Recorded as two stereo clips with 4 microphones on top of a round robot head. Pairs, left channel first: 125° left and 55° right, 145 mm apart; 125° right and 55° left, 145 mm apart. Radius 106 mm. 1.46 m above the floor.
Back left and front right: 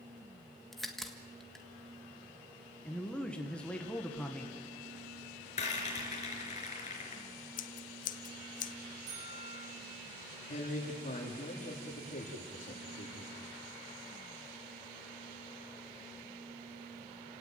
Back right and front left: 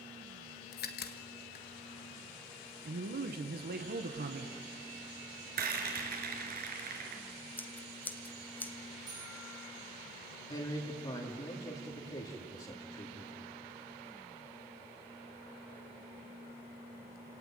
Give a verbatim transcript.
An illusion has laid hold upon me. And we can find no justification for such a treatment.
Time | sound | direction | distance
0.7 | a crack | 145° right | 1.7 m
2.9 | a man speaking | 45° left | 1.7 m
5.6 | a rattle | 80° left | 4 m
7.6 | scissors | 155° left | 0.6 m
9.1 | a buzzer | 10° right | 7.5 m
10.5 | a man speaking | 170° left | 2.5 m